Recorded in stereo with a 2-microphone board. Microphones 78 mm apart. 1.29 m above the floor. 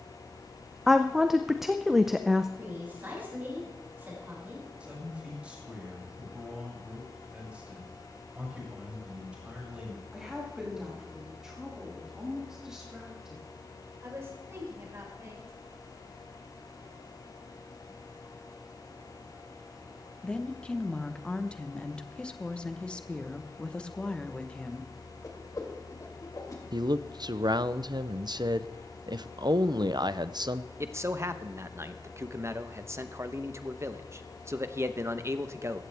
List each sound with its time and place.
0.9 s a woman speaking: 5° right (ahead or behind), 0.6 m
2.6 s a woman speaking: 25° right (ahead or behind), 7 m
4.8 s a man speaking: 15° right (ahead or behind), 7 m
10.1 s a woman speaking: 5° right (ahead or behind), 7 m
14.0 s a woman speaking: 35° right (ahead or behind), 6 m
20.2 s a woman speaking: 10° left (ahead or behind), 1.0 m
25.2 s a whoosh: 45° left (ahead or behind), 2.5 m
26.7 s a man speaking: 65° right (ahead or behind), 0.6 m
30.8 s a man speaking: 35° right (ahead or behind), 0.9 m